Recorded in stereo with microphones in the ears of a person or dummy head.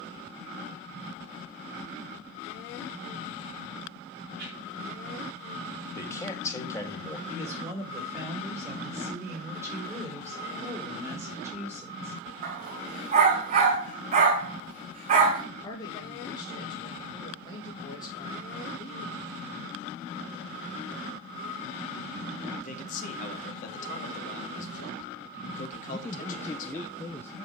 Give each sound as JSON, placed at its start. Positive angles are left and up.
{"t": 4.4, "sound": "a whoosh", "side_deg": -65, "distance_m": 3.0}
{"t": 6.0, "sound": "a man speaking", "side_deg": 20, "distance_m": 2.5}
{"t": 7.3, "sound": "a woman speaking", "side_deg": -10, "distance_m": 4.5}
{"t": 12.4, "sound": "a dog barking", "side_deg": -45, "distance_m": 2.5}
{"t": 15.6, "sound": "a man speaking", "side_deg": 20, "distance_m": 2.0}
{"t": 22.6, "sound": "a man speaking", "side_deg": 45, "distance_m": 2.5}
{"t": 25.9, "sound": "a man speaking", "side_deg": 10, "distance_m": 0.7}